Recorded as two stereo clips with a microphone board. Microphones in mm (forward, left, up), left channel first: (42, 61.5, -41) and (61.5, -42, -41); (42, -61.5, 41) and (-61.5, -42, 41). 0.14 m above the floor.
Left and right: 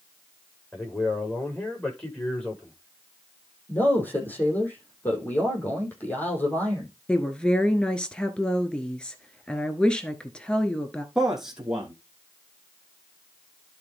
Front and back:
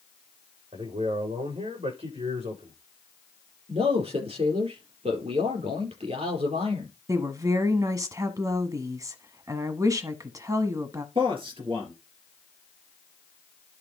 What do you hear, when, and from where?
0.7 s a man speaking: straight behind, 8.5 m
3.7 s a man speaking: 175° left, 4.5 m
7.1 s a woman speaking: 170° left, 1.3 m
11.2 s a man speaking: 165° right, 3.5 m